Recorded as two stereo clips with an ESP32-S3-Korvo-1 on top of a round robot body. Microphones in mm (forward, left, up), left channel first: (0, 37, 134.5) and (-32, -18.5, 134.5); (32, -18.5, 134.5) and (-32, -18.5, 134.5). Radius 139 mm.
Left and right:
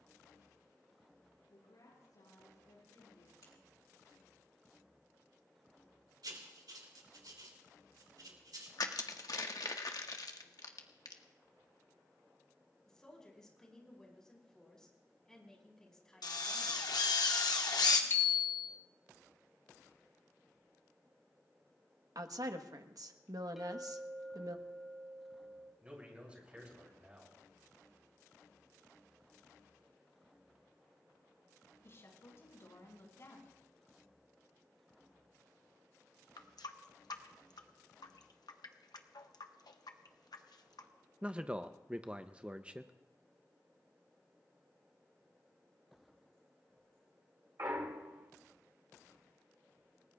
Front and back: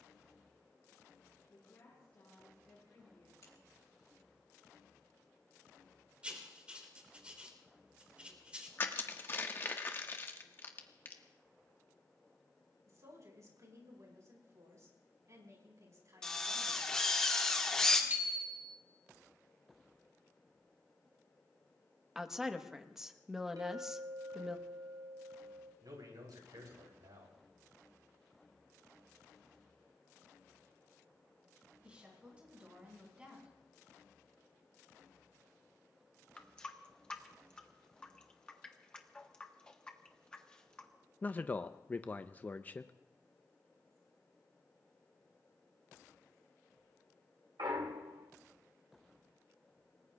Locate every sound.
1.4 s a woman speaking: 70° left, 7 m
3.4 s scissors: 35° left, 3.5 m
6.2 s writing: 110° right, 3 m
8.8 s crushing: 50° left, 1.5 m
12.9 s a woman speaking: 140° left, 5 m
16.2 s a drill: 80° left, 1.3 m
18.1 s a bicycle bell: 110° left, 3.5 m
22.1 s a woman speaking: 100° right, 1.3 m
23.6 s a clink: 155° left, 4.5 m
25.8 s a man speaking: 170° left, 6 m
31.8 s a woman speaking: 105° left, 6 m
36.4 s a running tap: 75° left, 1.0 m
41.2 s a man speaking: 55° right, 0.7 m
47.6 s a clunk: 160° right, 0.7 m